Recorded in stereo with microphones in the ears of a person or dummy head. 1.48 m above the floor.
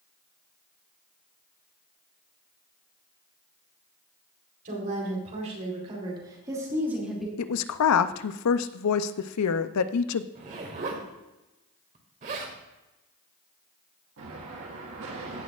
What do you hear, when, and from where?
4.7 s a woman speaking: 45° right (ahead or behind), 4 m; by 7.3 s centre (ahead or behind), 2.5 m
7.4 s a woman speaking: 80° left, 0.6 m
10.3 s a zipper: 45° right (ahead or behind), 1.7 m
14.2 s an explosion: 70° right (ahead or behind), 1.7 m